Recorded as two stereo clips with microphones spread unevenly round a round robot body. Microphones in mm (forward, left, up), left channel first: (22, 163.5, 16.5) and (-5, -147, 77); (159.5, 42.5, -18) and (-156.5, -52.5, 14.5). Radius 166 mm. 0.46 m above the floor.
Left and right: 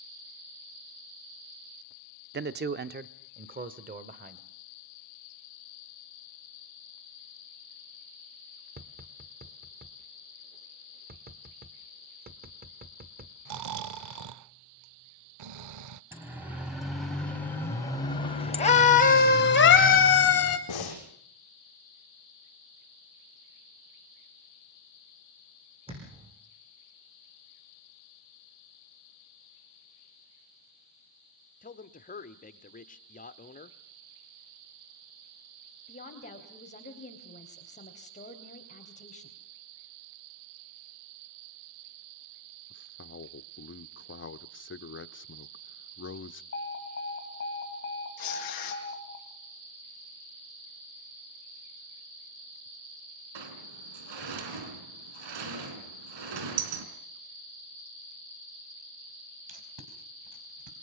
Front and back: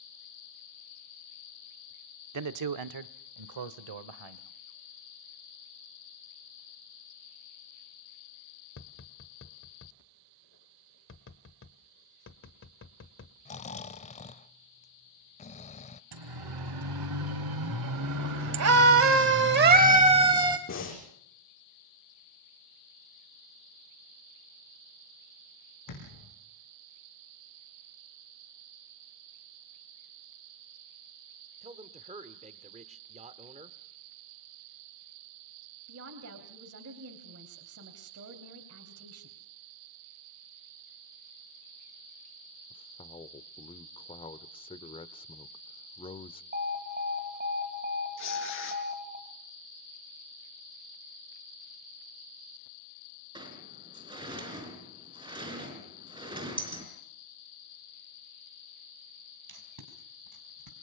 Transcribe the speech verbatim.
Then the two entered and closed the door behind them. Tell them to hurry, begged the rich yacht owner. Beyond doubt, he was under the influence of some extraordinary agitation. A foul blue cloud of cigarette smoke rose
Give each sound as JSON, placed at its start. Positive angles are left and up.
{"t": 2.3, "sound": "a man speaking", "azimuth_deg": -150, "distance_m": 0.9}
{"t": 8.8, "sound": "tapping", "azimuth_deg": -30, "distance_m": 1.4}
{"t": 13.4, "sound": "snoring", "azimuth_deg": -55, "distance_m": 0.7}
{"t": 16.1, "sound": "a siren", "azimuth_deg": 180, "distance_m": 4.0}
{"t": 20.7, "sound": "breathing", "azimuth_deg": 75, "distance_m": 7.0}
{"t": 25.9, "sound": "a thud", "azimuth_deg": -20, "distance_m": 10.0}
{"t": 31.6, "sound": "a man speaking", "azimuth_deg": 125, "distance_m": 1.3}
{"t": 35.9, "sound": "a woman speaking", "azimuth_deg": 150, "distance_m": 3.0}
{"t": 42.7, "sound": "a man speaking", "azimuth_deg": 80, "distance_m": 1.0}
{"t": 46.5, "sound": "an alarm", "azimuth_deg": 130, "distance_m": 3.5}
{"t": 48.2, "sound": "tearing paper", "azimuth_deg": 75, "distance_m": 6.0}
{"t": 53.4, "sound": "a sliding door", "azimuth_deg": -85, "distance_m": 4.0}
{"t": 59.5, "sound": "tape being pulled", "azimuth_deg": -125, "distance_m": 4.5}